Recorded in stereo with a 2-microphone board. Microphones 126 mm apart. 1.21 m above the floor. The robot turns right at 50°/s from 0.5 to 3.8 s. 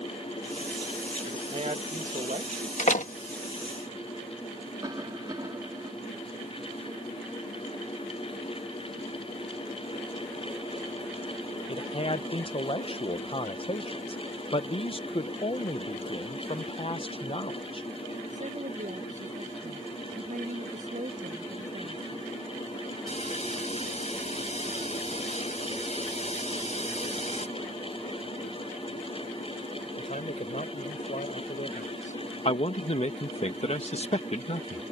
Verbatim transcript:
I add miso white. It had intellectual connotations, but these could only be gained from past knowledge. I wanted to make him think that I suspected nothing.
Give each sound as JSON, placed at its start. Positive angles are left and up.
{"t": 1.2, "sound": "a man speaking", "azimuth_deg": -135}
{"t": 2.8, "sound": "a door slam", "side_deg": 70}
{"t": 4.8, "sound": "a cough", "side_deg": -35}
{"t": 11.7, "sound": "a man speaking", "side_deg": 50}
{"t": 18.3, "sound": "a woman speaking", "side_deg": -75}
{"t": 23.1, "sound": "sawing", "side_deg": 60}
{"t": 30.0, "sound": "a man speaking", "side_deg": 75}
{"t": 32.5, "sound": "a man speaking", "side_deg": 60}